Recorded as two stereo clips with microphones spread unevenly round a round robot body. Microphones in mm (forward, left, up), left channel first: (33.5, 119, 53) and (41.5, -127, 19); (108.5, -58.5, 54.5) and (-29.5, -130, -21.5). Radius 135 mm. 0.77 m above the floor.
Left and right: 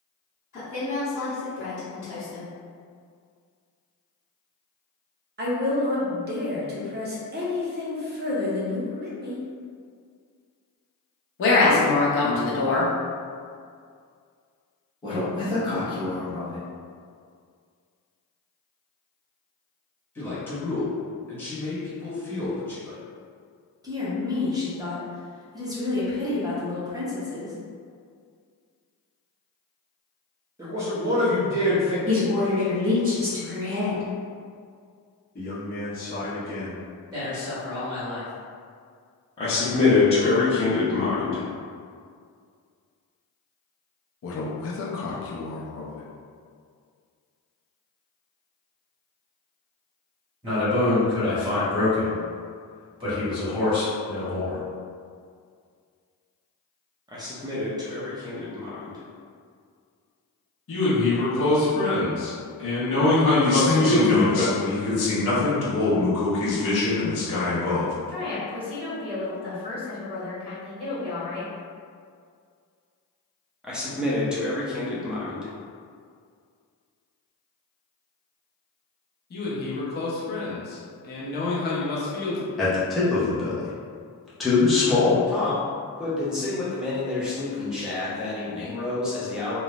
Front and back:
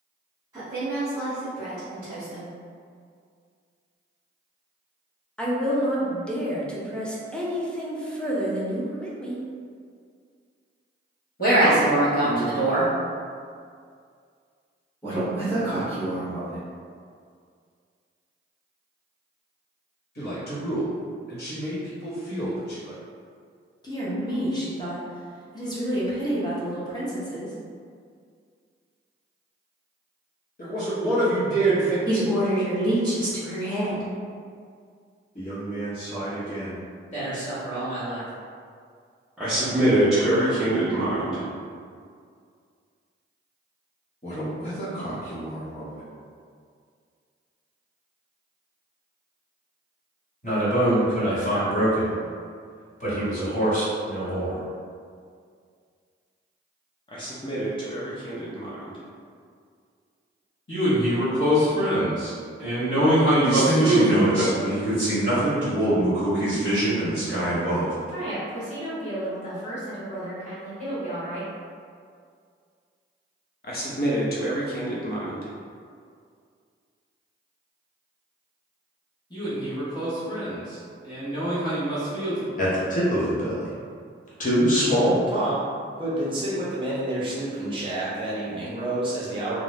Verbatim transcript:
Cut thin round slices of bread and toast them. I will not dare to press anything further than you permit me. Whereas Nora come to the door. What a weathercock you are, Robin. She liked to rule, and she made people feel that she could. Dear me, she thought, it is really a pity about the little princesses. There wasn't one of you dared think... You've ordered your leeches to her head. The young man sighed again. Better suffer all my life. I submitted to every human demand. What a weathercock you are, Robin. Not a bone could I find broken, but he was a horse no more. I submitted to every human demand. You and he were close friends, and knowing how you distinguishing him that he could see nothing toward Mukoki's vision in the sky above. Hurry up, Pussy, don't be a little duffer, said her brother kindly. It'll be all right. I submitted to every candid demand. You and he were close friends, and knowing how you must feel to... At the tip of the belly, two small... Tom, who had been sitting with the men in their sleeping shack that evening, rose as the hour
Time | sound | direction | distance
0.5 | a woman speaking | 155° left | 0.8 m
5.4 | a woman speaking | 85° right | 0.7 m
11.4 | a woman speaking | 80° left | 0.8 m
15.0 | a man speaking | 155° left | 1.1 m
20.1 | a man speaking | 5° left | 1.5 m
23.8 | a woman speaking | 70° right | 0.7 m
30.6 | a man speaking | 15° right | 0.8 m
32.1 | a woman speaking | 70° right | 1.2 m
35.4 | a man speaking | 90° left | 1.0 m
37.1 | a man speaking | 25° right | 1.7 m
39.4 | a man speaking | 160° left | 0.6 m
44.2 | a man speaking | 100° left | 0.6 m
50.4 | a man speaking | 20° right | 1.9 m
57.1 | a man speaking | 55° right | 0.5 m
60.7 | a man speaking | 65° left | 1.2 m
63.4 | a man speaking | 75° left | 1.1 m
68.1 | a woman speaking | 25° right | 1.8 m
73.6 | a man speaking | 10° right | 0.8 m
79.3 | a man speaking | 120° left | 0.7 m
82.6 | a man speaking | 15° right | 0.6 m
85.3 | a man speaking | 170° right | 0.6 m